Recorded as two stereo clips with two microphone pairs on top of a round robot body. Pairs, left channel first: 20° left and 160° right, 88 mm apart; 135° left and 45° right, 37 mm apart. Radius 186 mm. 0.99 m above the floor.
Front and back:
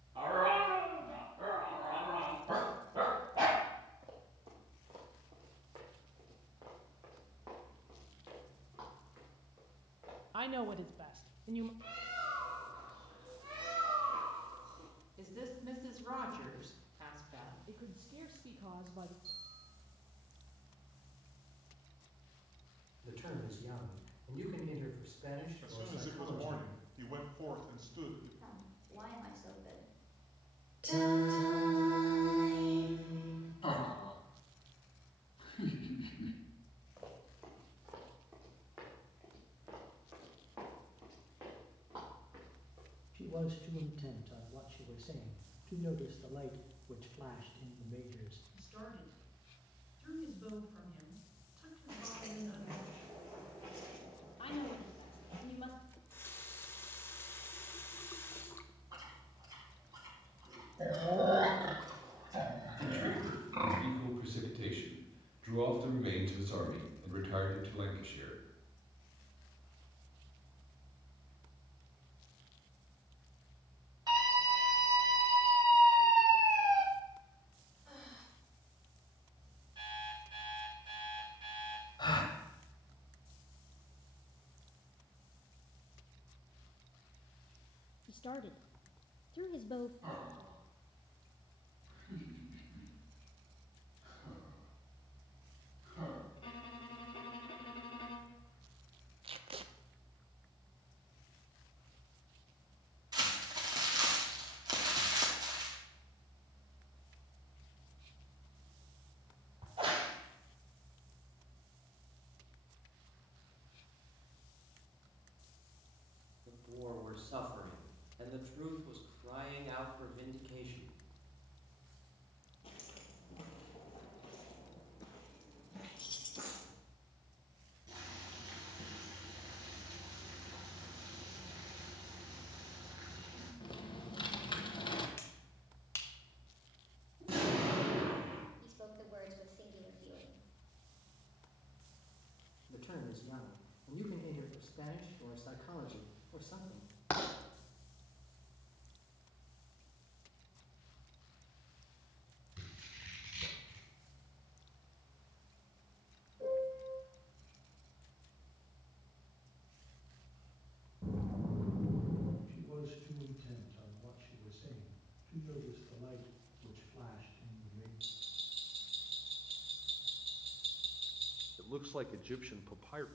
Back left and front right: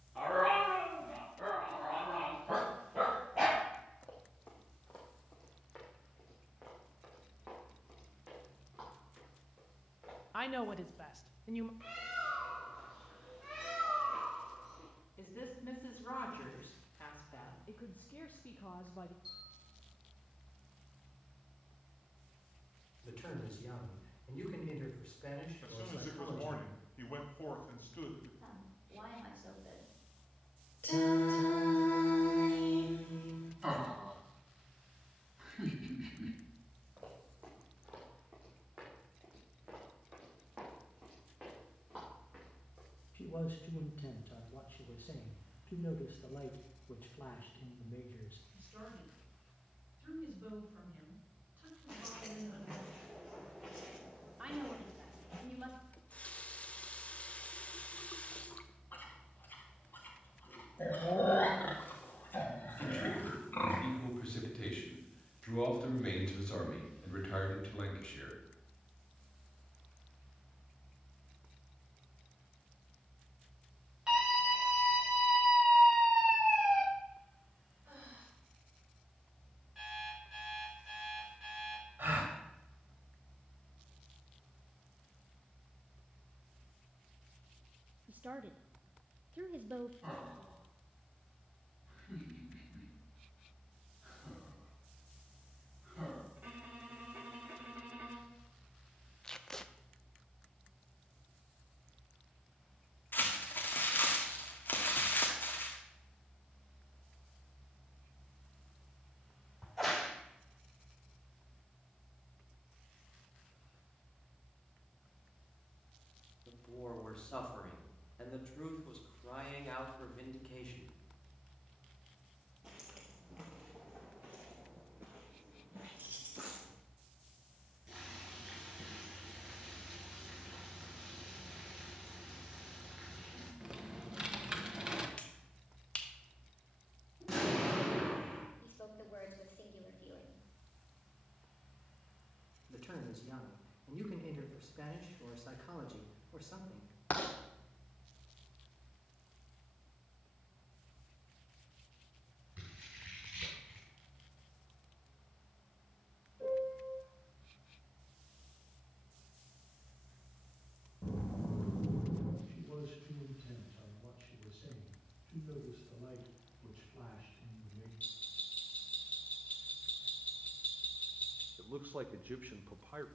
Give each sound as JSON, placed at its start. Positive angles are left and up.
{"t": 0.1, "sound": "a dog barking", "azimuth_deg": -130, "distance_m": 4.0}
{"t": 4.0, "sound": "running footsteps", "azimuth_deg": 175, "distance_m": 3.0}
{"t": 10.3, "sound": "a woman speaking", "azimuth_deg": -140, "distance_m": 0.7}
{"t": 11.8, "sound": "a bird", "azimuth_deg": -125, "distance_m": 3.0}
{"t": 15.2, "sound": "a woman speaking", "azimuth_deg": 150, "distance_m": 3.0}
{"t": 17.7, "sound": "a woman speaking", "azimuth_deg": 170, "distance_m": 0.9}
{"t": 19.2, "sound": "a bell", "azimuth_deg": -115, "distance_m": 8.0}
{"t": 23.0, "sound": "a man speaking", "azimuth_deg": -165, "distance_m": 3.5}
{"t": 25.6, "sound": "a man speaking", "azimuth_deg": 155, "distance_m": 2.0}
{"t": 28.4, "sound": "a woman speaking", "azimuth_deg": -95, "distance_m": 4.5}
{"t": 30.8, "sound": "singing", "azimuth_deg": 130, "distance_m": 0.9}
{"t": 33.6, "sound": "laughter", "azimuth_deg": 20, "distance_m": 2.5}
{"t": 37.0, "sound": "running footsteps", "azimuth_deg": -85, "distance_m": 4.0}
{"t": 43.1, "sound": "a man speaking", "azimuth_deg": 125, "distance_m": 1.8}
{"t": 48.5, "sound": "a woman speaking", "azimuth_deg": -80, "distance_m": 4.0}
{"t": 51.9, "sound": "footsteps", "azimuth_deg": -105, "distance_m": 7.0}
{"t": 54.4, "sound": "a woman speaking", "azimuth_deg": 20, "distance_m": 1.9}
{"t": 55.9, "sound": "a running tap", "azimuth_deg": 85, "distance_m": 0.6}
{"t": 58.9, "sound": "chewing", "azimuth_deg": 150, "distance_m": 2.5}
{"t": 62.8, "sound": "a man speaking", "azimuth_deg": -160, "distance_m": 3.5}
{"t": 74.1, "sound": "a scream", "azimuth_deg": -115, "distance_m": 5.5}
{"t": 77.8, "sound": "breathing", "azimuth_deg": -75, "distance_m": 3.0}
{"t": 79.8, "sound": "an alarm clock", "azimuth_deg": -125, "distance_m": 7.5}
{"t": 82.0, "sound": "a gasp", "azimuth_deg": -20, "distance_m": 1.7}
{"t": 88.1, "sound": "a woman speaking", "azimuth_deg": -5, "distance_m": 0.5}
{"t": 90.0, "sound": "laughter", "azimuth_deg": -110, "distance_m": 7.5}
{"t": 96.4, "sound": "a violin", "azimuth_deg": -10, "distance_m": 0.9}
{"t": 99.2, "sound": "tape being pulled", "azimuth_deg": -155, "distance_m": 0.6}
{"t": 103.1, "sound": "crumpling", "azimuth_deg": 155, "distance_m": 2.0}
{"t": 109.6, "sound": "a crack", "azimuth_deg": -135, "distance_m": 1.9}
{"t": 116.5, "sound": "a man speaking", "azimuth_deg": -160, "distance_m": 2.5}
{"t": 122.6, "sound": "footsteps", "azimuth_deg": 20, "distance_m": 2.0}
{"t": 126.0, "sound": "keys jangling", "azimuth_deg": -15, "distance_m": 0.8}
{"t": 127.9, "sound": "boiling", "azimuth_deg": -115, "distance_m": 4.0}
{"t": 133.6, "sound": "typing on a keyboard", "azimuth_deg": 25, "distance_m": 1.6}
{"t": 135.2, "sound": "a finger snap", "azimuth_deg": 80, "distance_m": 1.2}
{"t": 137.2, "sound": "an explosion", "azimuth_deg": -135, "distance_m": 4.0}
{"t": 138.6, "sound": "a woman speaking", "azimuth_deg": 150, "distance_m": 3.0}
{"t": 142.7, "sound": "a man speaking", "azimuth_deg": 25, "distance_m": 1.9}
{"t": 147.1, "sound": "writing", "azimuth_deg": 95, "distance_m": 1.2}
{"t": 152.6, "sound": "scissors", "azimuth_deg": -90, "distance_m": 5.5}
{"t": 156.4, "sound": "a piano", "azimuth_deg": -125, "distance_m": 4.0}
{"t": 161.0, "sound": "breathing", "azimuth_deg": 145, "distance_m": 3.0}
{"t": 162.5, "sound": "a man speaking", "azimuth_deg": -105, "distance_m": 7.0}
{"t": 168.0, "sound": "a bell", "azimuth_deg": -175, "distance_m": 0.6}
{"t": 171.6, "sound": "a man speaking", "azimuth_deg": -85, "distance_m": 0.7}